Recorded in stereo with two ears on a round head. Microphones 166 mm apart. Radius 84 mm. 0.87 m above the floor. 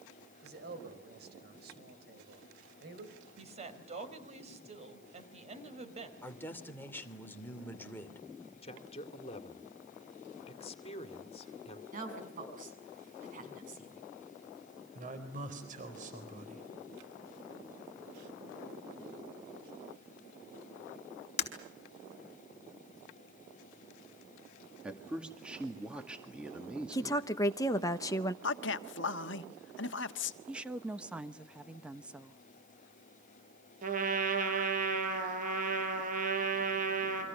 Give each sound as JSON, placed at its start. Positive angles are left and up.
{"t": 0.4, "sound": "a man speaking", "side_deg": -55, "distance_m": 5.0}
{"t": 3.4, "sound": "a woman speaking", "side_deg": -40, "distance_m": 4.5}
{"t": 6.2, "sound": "a man speaking", "side_deg": 10, "distance_m": 2.5}
{"t": 8.6, "sound": "a man speaking", "side_deg": 35, "distance_m": 2.5}
{"t": 11.9, "sound": "a woman speaking", "side_deg": -50, "distance_m": 6.5}
{"t": 14.9, "sound": "a man speaking", "side_deg": -45, "distance_m": 4.0}
{"t": 21.4, "sound": "breaking glass", "side_deg": 35, "distance_m": 4.0}
{"t": 24.8, "sound": "a man speaking", "side_deg": -5, "distance_m": 2.0}
{"t": 26.9, "sound": "a woman speaking", "side_deg": 20, "distance_m": 0.9}
{"t": 28.4, "sound": "a man speaking", "side_deg": 70, "distance_m": 1.4}
{"t": 30.5, "sound": "a woman speaking", "side_deg": -5, "distance_m": 1.0}
{"t": 33.8, "sound": "a trumpet", "side_deg": -50, "distance_m": 4.5}